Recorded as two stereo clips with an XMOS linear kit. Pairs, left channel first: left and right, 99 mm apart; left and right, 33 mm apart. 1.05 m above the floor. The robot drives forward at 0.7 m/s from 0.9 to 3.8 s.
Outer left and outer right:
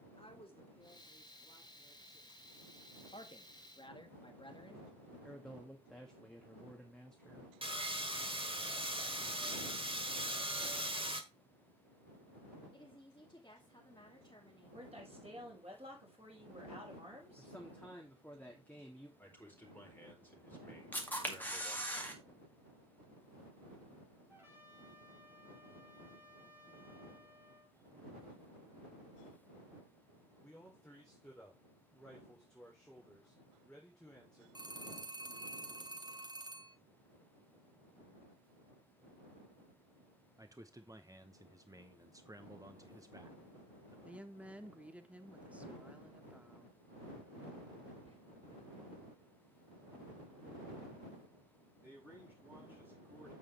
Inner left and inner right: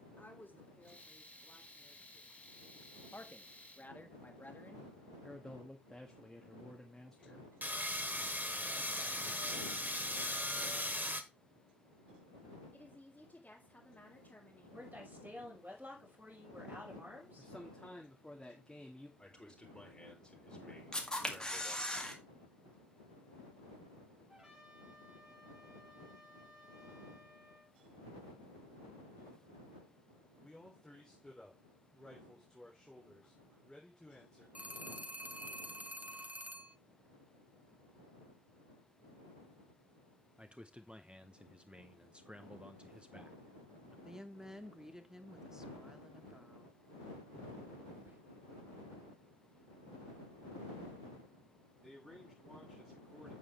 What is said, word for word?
I was the filthy blacksmith. Hearken, rather, my brethren. Arabella looked bashfully at her lord and master. It is easy to guess how the matter terminated. Weren't I stale in wedlock before you were out of arms? For some time before that game, you... I twisted my hands in his mane, scrambled up. We all three stood up, rifles to our shoulders, ready to answer. I twisted my hands in his mane and scrambled onto his back. The young man greeted him with a smile and a bow. They arranged watches accordingly.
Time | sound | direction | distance
0.2 | a woman speaking | 70° left (ahead or behind) | 2.5 m
3.1 | a man speaking | 75° left (ahead or behind) | 1.3 m
5.2 | a man speaking | 5° left (ahead or behind) | 1.5 m
7.6 | sawing | 65° right (ahead or behind) | 1.4 m
12.7 | a woman speaking | 45° left (ahead or behind) | 2.5 m
14.7 | a woman speaking | 85° right | 5.5 m
17.4 | a man speaking | 15° left (ahead or behind) | 1.6 m
19.2 | a man speaking | 20° left (ahead or behind) | 4 m
20.9 | a camera shutter | 20° left (ahead or behind) | 2 m
24.3 | a trumpet | 20° right (ahead or behind) | 4.5 m
30.4 | a man speaking | 10° left (ahead or behind) | 3.5 m
34.5 | a phone ringing | 45° right (ahead or behind) | 0.9 m
40.4 | a man speaking | 35° right (ahead or behind) | 0.8 m
44.0 | a woman speaking | 15° right (ahead or behind) | 1.0 m
48.0 | whispering | 75° right (ahead or behind) | 1.1 m
51.8 | a man speaking | 20° right (ahead or behind) | 5.5 m